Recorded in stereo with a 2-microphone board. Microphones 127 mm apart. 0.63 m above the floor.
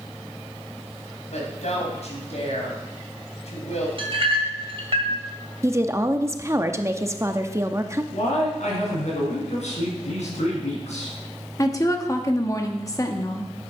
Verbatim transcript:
But don't you dare to will it. He did all in his power to make his father feel more comfortable. Why? I haven't had a wink of sleep these three weeks. At two o'clock in the morning, the sentinel,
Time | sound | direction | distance
1.3 | a woman speaking | 65° left (ahead or behind) | 4 m
4.0 | a clink | 50° right (ahead or behind) | 1.8 m
5.6 | a woman speaking | 25° right (ahead or behind) | 0.7 m
8.1 | a man speaking | 65° left (ahead or behind) | 6 m
11.6 | a woman speaking | 25° left (ahead or behind) | 1.2 m